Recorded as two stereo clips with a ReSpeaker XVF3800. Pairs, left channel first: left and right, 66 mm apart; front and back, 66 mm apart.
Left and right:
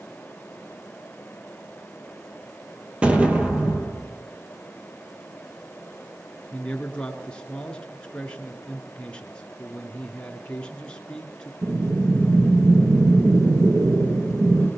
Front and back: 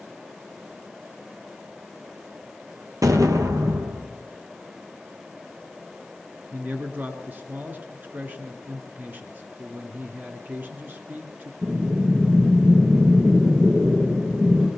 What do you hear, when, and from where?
3.0 s an explosion: 160° right, 1.2 m
6.5 s a man speaking: 150° left, 1.4 m
11.6 s breathing: 115° right, 1.1 m